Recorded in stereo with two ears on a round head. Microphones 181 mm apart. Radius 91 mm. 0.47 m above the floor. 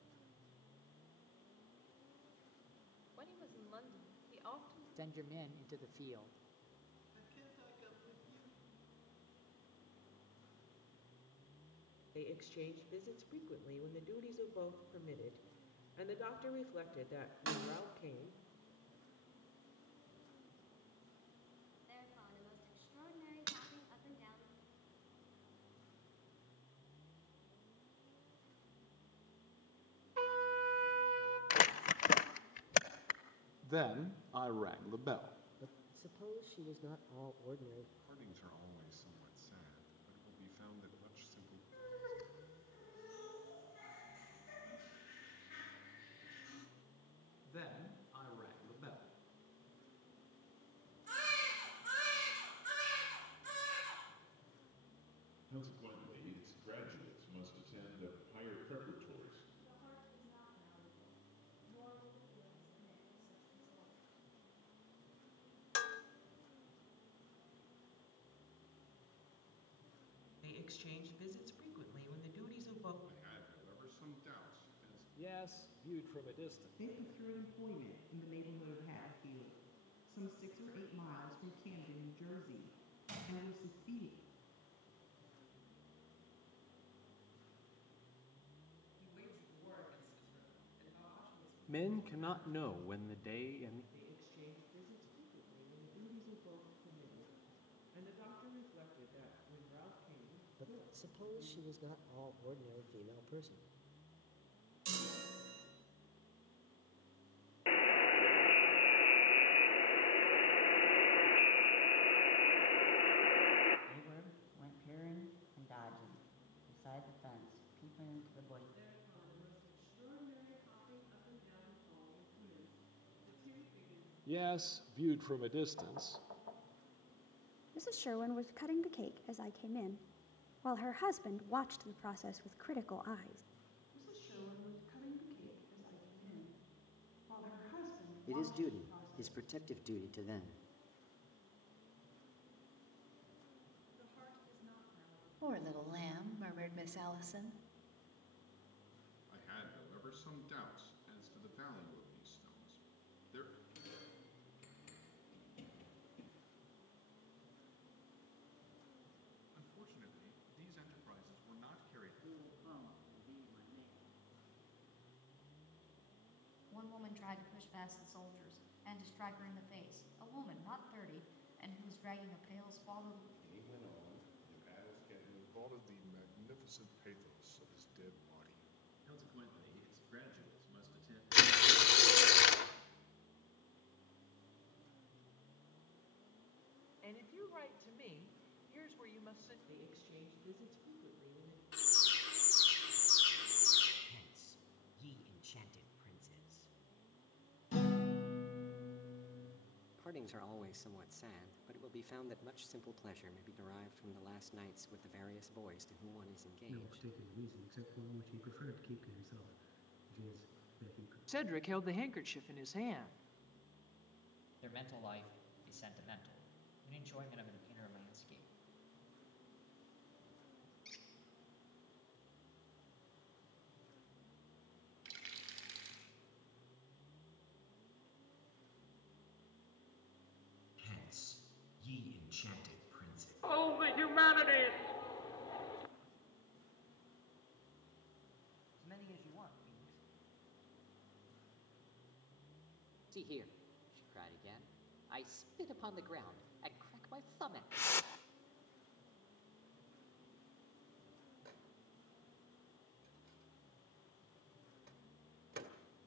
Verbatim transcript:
When he was in London, he often... Send your men into the field. But can't I come with you? They exchanged visits frequently when the duties of both permitted, and the doctor reflected that when Ralph came... Thereupon a most extraordinary hopping up and down... Then I rang the bell. But suppose she was not all ordinary. Partings are always somewhat sad, but it will be found that much simple... Then I rang the bell. Consequently, its graduates must attend higher preparatories. The heart is not malleable, nor will the feelings admit of such control. They exchanged visits frequently when the duties of both... I had, however, some doubts as... Yes, viewed from a distance. They procured employment in the neighborhood of Haddonfield, some six or eight miles from Camden, New Jersey, and were succeeding. He waged war against Israel, and how Auschwitz... Men cannot know when the day and... They exchanged visits frequently when the duties of both permitted, and the doctor reflected that when Ralph came... But suppose she was not all ordinary female person. They went peering and dodging beside the fence, peeping into the bush. Thereupon a most extraordinary hopping up and down the hall commenced. The two figures... Yes, viewed from a distance. Missus Sherwin was cutting the cake as I came in, while her husband watched the process with critical eyes. Missus Sherwin was cutting the cake as I came in, while her husband... It is duty, his protective duty to them. The heart is not malleable. Poor little lamb, murmured Miss Allison. I had, however, some doubts as to the value of these stones. They're... Unfortunately, these enterprises were not carried... Who will come and be my mate? One woman tried to push past the soldiers and to strike her in the face. A woman, not thirty, and who was dragging a pale, spotted... And he went on, in a battle schedule... Thought of the magnificent pathos of his dead body. Consequently, its graduates must attend... And if you write to me, here's where you must send... They exchanged visits frequently when it... Hence, ye enchanted princes. Partings are always somewhat sad, but it will be found that much simple pleasure may be derived from the last nights with the various boys to whom one is engaged. No particular reason, except one which he preferred to keep to himself, which is that he could... Cedric held the handkerchief in his hand. Their mental life is sentimental, an enjoyment of an inner landscape. Hence, ye enchanted princes. Oh, the humanities! As many as you want, Phoenix. See here, she cried again. I spit upon the ground and crack my thumb at it.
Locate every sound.
3.2 s a woman speaking: 5° right (ahead or behind), 2.5 m
5.0 s a man speaking: 15° right (ahead or behind), 0.7 m
7.1 s a man speaking: 30° right (ahead or behind), 6 m
12.2 s a woman speaking: 55° left (ahead or behind), 1.3 m
17.5 s a snare drum: 65° right (ahead or behind), 1.9 m
21.9 s a woman speaking: 10° right (ahead or behind), 4.5 m
23.5 s breaking glass: 55° right (ahead or behind), 2 m
30.2 s a trumpet: 35° right (ahead or behind), 2.5 m
31.5 s crumpling: 40° left (ahead or behind), 0.7 m
33.6 s a man speaking: 20° right (ahead or behind), 0.8 m
35.6 s a man speaking: 10° right (ahead or behind), 1.2 m
38.0 s a man speaking: 65° right (ahead or behind), 3 m
41.7 s laughter: 50° left (ahead or behind), 6 m
47.5 s a man speaking: 10° left (ahead or behind), 6.5 m
51.1 s a baby crying: 40° right (ahead or behind), 7.5 m
55.5 s a man speaking: 30° right (ahead or behind), 10 m
59.6 s a woman speaking: 10° left (ahead or behind), 9.5 m
65.8 s dishes clattering: 65° left (ahead or behind), 1.0 m
70.4 s a woman speaking: 65° left (ahead or behind), 3.5 m
73.0 s a man speaking: 45° right (ahead or behind), 5.5 m
75.2 s a man speaking: 15° left (ahead or behind), 1.7 m
76.8 s a woman speaking: 75° left (ahead or behind), 4.5 m
83.1 s a gunshot: 45° right (ahead or behind), 3.5 m
89.0 s a woman speaking: 65° left (ahead or behind), 8 m
91.7 s a man speaking: 10° left (ahead or behind), 0.8 m
93.9 s a woman speaking: 65° right (ahead or behind), 8.5 m
100.6 s a man speaking: 35° right (ahead or behind), 1.7 m
104.8 s a chime: 70° right (ahead or behind), 5.5 m
107.7 s a buzzer: 30° left (ahead or behind), 1.5 m
113.9 s a man speaking: 5° left (ahead or behind), 3 m
118.7 s a woman speaking: 80° right, 8 m
124.3 s a man speaking: 20° right (ahead or behind), 0.7 m
125.8 s knocking: 55° right (ahead or behind), 1.9 m
127.8 s a woman speaking: 15° left (ahead or behind), 0.7 m
133.9 s a woman speaking: 60° left (ahead or behind), 4 m
138.3 s a man speaking: 10° left (ahead or behind), 1.1 m
143.9 s a woman speaking: 50° right (ahead or behind), 7.5 m
145.4 s a woman speaking: 50° right (ahead or behind), 1.6 m
149.3 s a man speaking: 35° left (ahead or behind), 5 m
153.5 s a bell: 40° left (ahead or behind), 5 m
159.5 s a man speaking: 60° right (ahead or behind), 3.5 m
162.2 s a man speaking: 80° right, 5 m
166.7 s a woman speaking: 5° left (ahead or behind), 4.5 m
173.3 s a man speaking: 10° right (ahead or behind), 9 m
175.5 s a man speaking: 50° right (ahead or behind), 1.9 m
179.1 s a man speaking: 70° right (ahead or behind), 7 m
181.3 s tearing paper: 55° left (ahead or behind), 1.1 m
187.0 s a woman speaking: 10° left (ahead or behind), 1.9 m
189.7 s a woman speaking: 70° right (ahead or behind), 8 m
191.7 s an alarm: 60° left (ahead or behind), 3.5 m
194.0 s a woman speaking: 35° left (ahead or behind), 1.6 m
197.7 s a guitar: 40° left (ahead or behind), 4.5 m
200.0 s a man speaking: centre (ahead or behind), 0.9 m
206.7 s a man speaking: 65° right (ahead or behind), 7 m
211.3 s a woman speaking: centre (ahead or behind), 0.7 m
214.6 s a man speaking: 30° left (ahead or behind), 3 m
220.8 s a squeak: 5° left (ahead or behind), 3 m
225.1 s a rattle: 65° right (ahead or behind), 4.5 m
230.8 s a woman speaking: 65° left (ahead or behind), 6.5 m
233.4 s a shout: 20° left (ahead or behind), 1.2 m
238.8 s a man speaking: 15° left (ahead or behind), 3.5 m
243.1 s a man speaking: 20° right (ahead or behind), 1.2 m
247.7 s a whoosh: 10° left (ahead or behind), 0.5 m
251.4 s a microwave: 45° right (ahead or behind), 1.9 m